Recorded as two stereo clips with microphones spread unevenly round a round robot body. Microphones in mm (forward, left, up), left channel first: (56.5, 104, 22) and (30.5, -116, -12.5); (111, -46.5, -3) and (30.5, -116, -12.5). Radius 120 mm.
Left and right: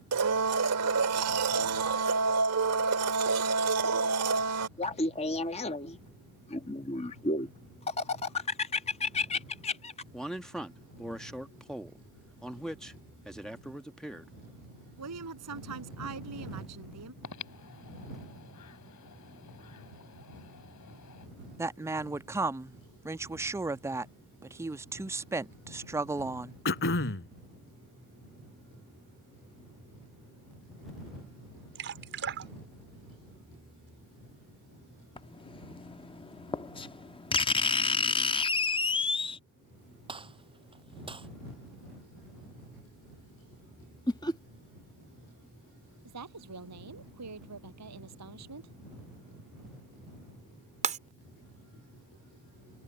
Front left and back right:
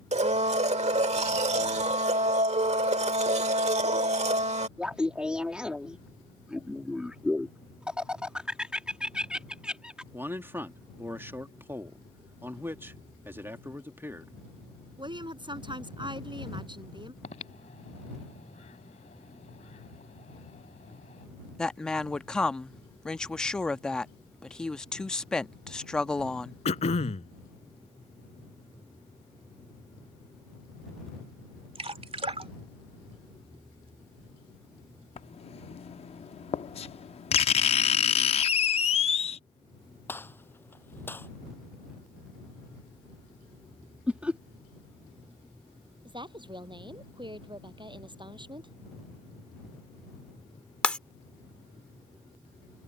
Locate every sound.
0.1 s a blender: 125° right
4.8 s laughter: 145° left
10.1 s a man speaking: 175° right
15.0 s a woman speaking: 95° right
17.2 s breathing: 85° left
21.6 s a woman speaking: 45° right
26.6 s throat clearing: 55° left
31.8 s dripping: 130° right
35.2 s writing: 10° left
40.1 s a gunshot: 30° right
44.1 s laughter: 155° left
46.0 s a woman speaking: 95° right
50.8 s breaking glass: 40° right